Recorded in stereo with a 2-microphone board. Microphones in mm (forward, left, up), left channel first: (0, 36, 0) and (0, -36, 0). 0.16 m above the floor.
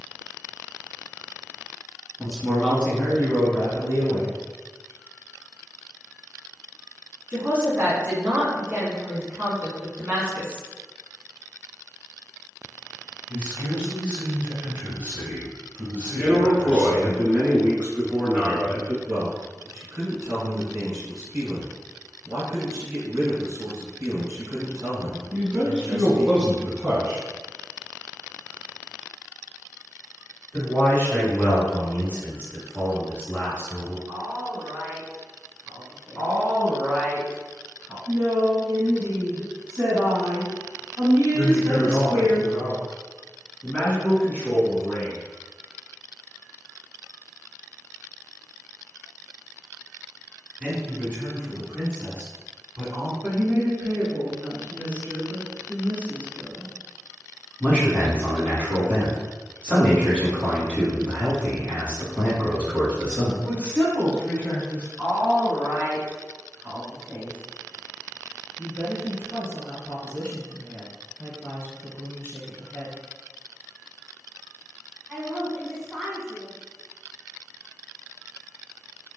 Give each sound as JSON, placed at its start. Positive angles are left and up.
{"t": 2.2, "sound": "a man speaking", "side_deg": -5, "distance_m": 1.1}
{"t": 7.3, "sound": "a woman speaking", "side_deg": -30, "distance_m": 1.5}
{"t": 13.3, "sound": "a man speaking", "side_deg": -25, "distance_m": 1.1}
{"t": 16.2, "sound": "a man speaking", "side_deg": -25, "distance_m": 1.5}
{"t": 19.1, "sound": "a man speaking", "side_deg": -40, "distance_m": 1.5}
{"t": 25.3, "sound": "a man speaking", "side_deg": -15, "distance_m": 1.1}
{"t": 30.5, "sound": "a man speaking", "side_deg": 30, "distance_m": 1.9}
{"t": 34.1, "sound": "a woman speaking", "side_deg": -20, "distance_m": 1.9}
{"t": 36.1, "sound": "a woman speaking", "side_deg": 30, "distance_m": 1.6}
{"t": 38.1, "sound": "a woman speaking", "side_deg": -30, "distance_m": 1.8}
{"t": 41.3, "sound": "a man speaking", "side_deg": 25, "distance_m": 1.5}
{"t": 43.6, "sound": "a man speaking", "side_deg": 25, "distance_m": 1.6}
{"t": 50.6, "sound": "a man speaking", "side_deg": -15, "distance_m": 1.9}
{"t": 53.2, "sound": "a woman speaking", "side_deg": -20, "distance_m": 1.2}
{"t": 57.6, "sound": "a man speaking", "side_deg": 15, "distance_m": 1.2}
{"t": 63.4, "sound": "a woman speaking", "side_deg": 20, "distance_m": 1.1}
{"t": 65.0, "sound": "a woman speaking", "side_deg": -30, "distance_m": 1.8}
{"t": 68.6, "sound": "a woman speaking", "side_deg": 30, "distance_m": 1.4}
{"t": 75.1, "sound": "a woman speaking", "side_deg": -5, "distance_m": 1.1}